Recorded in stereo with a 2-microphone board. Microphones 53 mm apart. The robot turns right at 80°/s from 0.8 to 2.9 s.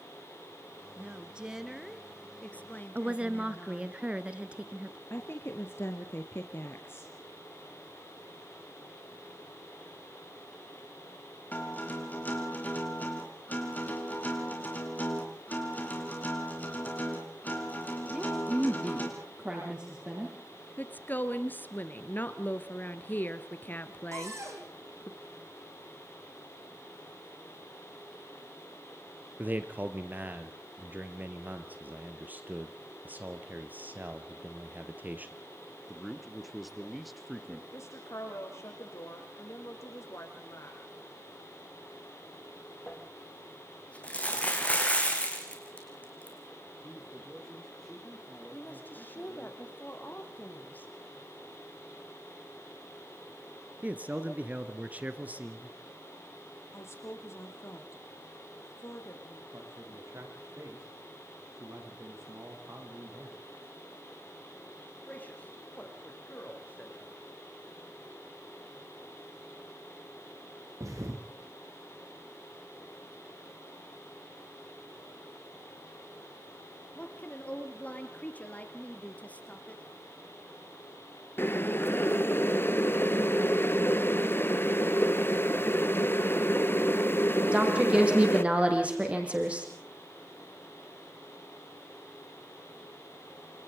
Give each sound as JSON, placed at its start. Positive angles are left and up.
{"t": 1.0, "sound": "a woman speaking", "azimuth_deg": -70, "distance_m": 1.6}
{"t": 3.0, "sound": "a woman speaking", "side_deg": -20, "distance_m": 1.1}
{"t": 5.1, "sound": "a woman speaking", "side_deg": 45, "distance_m": 1.5}
{"t": 11.5, "sound": "a guitar", "side_deg": 30, "distance_m": 5.0}
{"t": 18.1, "sound": "a woman speaking", "side_deg": -20, "distance_m": 7.5}
{"t": 20.8, "sound": "a woman speaking", "side_deg": 35, "distance_m": 1.5}
{"t": 24.1, "sound": "a cupboard door", "side_deg": -70, "distance_m": 4.0}
{"t": 29.4, "sound": "a man speaking", "side_deg": -35, "distance_m": 2.0}
{"t": 35.9, "sound": "a man speaking", "side_deg": 0, "distance_m": 2.0}
{"t": 37.7, "sound": "a woman speaking", "side_deg": 65, "distance_m": 7.5}
{"t": 42.9, "sound": "crumpling", "side_deg": 25, "distance_m": 5.0}
{"t": 46.8, "sound": "a man speaking", "side_deg": 5, "distance_m": 3.5}
{"t": 48.5, "sound": "a woman speaking", "side_deg": 35, "distance_m": 4.0}
{"t": 53.8, "sound": "a man speaking", "side_deg": -30, "distance_m": 1.7}
{"t": 56.7, "sound": "a woman speaking", "side_deg": 55, "distance_m": 4.5}
{"t": 59.5, "sound": "a man speaking", "side_deg": -70, "distance_m": 8.5}
{"t": 65.1, "sound": "a man speaking", "side_deg": 30, "distance_m": 7.0}
{"t": 70.8, "sound": "a thud", "side_deg": -80, "distance_m": 5.0}
{"t": 77.0, "sound": "a woman speaking", "side_deg": 30, "distance_m": 2.5}
{"t": 81.4, "sound": "boiling", "side_deg": 45, "distance_m": 0.8}
{"t": 87.4, "sound": "a woman speaking", "side_deg": -25, "distance_m": 6.0}